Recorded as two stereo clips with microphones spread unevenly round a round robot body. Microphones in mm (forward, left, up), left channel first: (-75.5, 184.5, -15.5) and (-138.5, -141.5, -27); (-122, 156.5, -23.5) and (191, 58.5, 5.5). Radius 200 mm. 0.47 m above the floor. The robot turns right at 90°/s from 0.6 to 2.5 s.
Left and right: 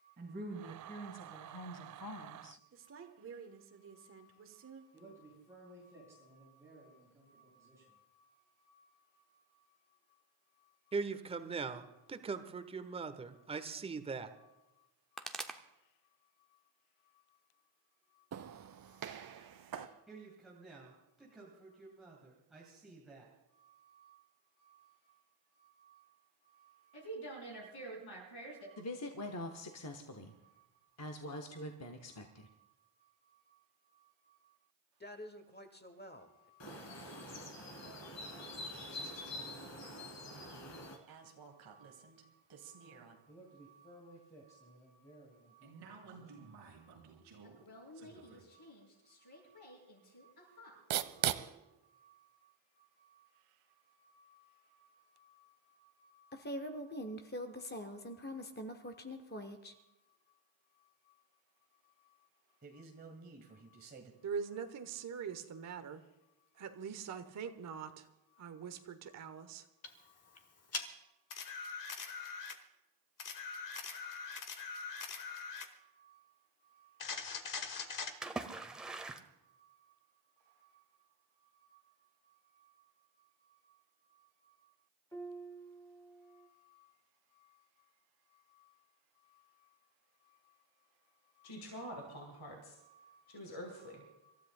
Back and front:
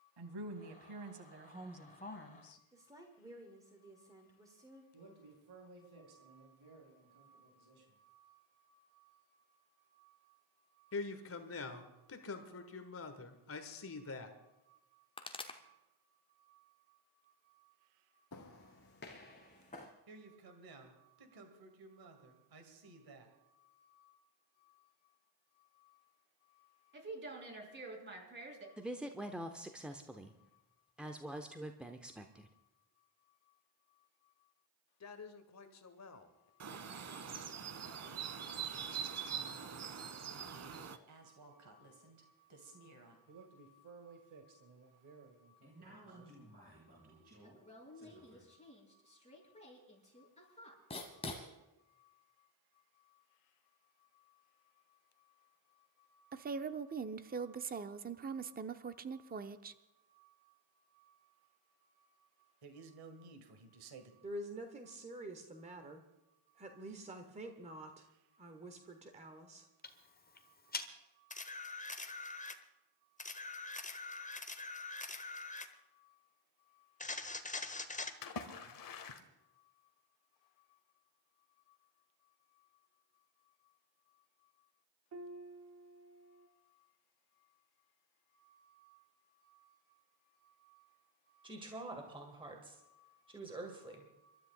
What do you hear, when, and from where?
0.2 s a woman speaking: 35° right, 2.5 m; by 2.6 s 140° left, 2.5 m
2.7 s a woman speaking: 100° right, 1.5 m
4.9 s a man speaking: 20° right, 6 m
10.9 s a man speaking: 165° right, 1.3 m
15.2 s a pop: 170° left, 0.9 m
18.3 s footsteps: 145° right, 1.0 m; by 19.9 s 125° right, 1.9 m
20.1 s a man speaking: 10° right, 2.5 m
26.9 s a woman speaking: 40° left, 5 m
28.8 s a woman speaking: 75° left, 0.9 m
35.0 s a man speaking: 140° left, 1.7 m
36.6 s a bird: 25° left, 1.3 m
41.1 s a woman speaking: 65° right, 3 m
43.3 s a man speaking: 5° left, 1.9 m
45.6 s a man speaking: 90° right, 6 m
47.4 s a woman speaking: 90° left, 7.5 m
50.9 s writing: 120° right, 1.0 m
56.3 s a woman speaking: 35° left, 0.8 m
62.6 s a man speaking: 35° right, 1.9 m
64.2 s a woman speaking: 90° right, 1.1 m
69.8 s ticking: 115° left, 1.5 m
71.3 s a camera shutter: 100° left, 1.3 m
78.2 s a splash: 170° left, 1.4 m
85.1 s a piano: straight ahead, 1.4 m
91.4 s a woman speaking: 60° left, 2.5 m